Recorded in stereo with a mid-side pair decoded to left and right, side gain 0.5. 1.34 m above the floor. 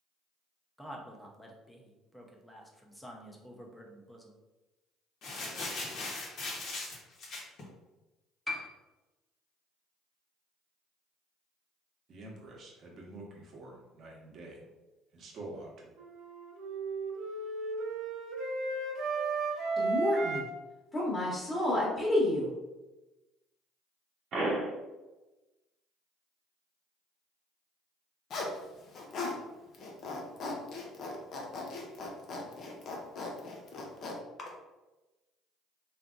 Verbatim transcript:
God will not let it be, broke at last from Sonia's overburdened bosom. The Empress had been looking for him night and day, and stole out to him. Morton, from my soul, I pity you.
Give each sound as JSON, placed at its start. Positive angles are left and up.
{"t": 0.8, "sound": "a man speaking", "azimuth_deg": 5, "distance_m": 0.8}
{"t": 5.2, "sound": "crumpling", "azimuth_deg": 60, "distance_m": 1.0}
{"t": 8.5, "sound": "a piano", "azimuth_deg": 0, "distance_m": 0.9}
{"t": 12.1, "sound": "a man speaking", "azimuth_deg": -55, "distance_m": 1.1}
{"t": 16.0, "sound": "a flute", "azimuth_deg": -65, "distance_m": 0.8}
{"t": 19.8, "sound": "a woman speaking", "azimuth_deg": 20, "distance_m": 1.3}
{"t": 24.3, "sound": "a pop", "azimuth_deg": -65, "distance_m": 1.3}
{"t": 28.3, "sound": "a zipper", "azimuth_deg": 55, "distance_m": 0.7}
{"t": 34.4, "sound": "a splash", "azimuth_deg": 50, "distance_m": 0.8}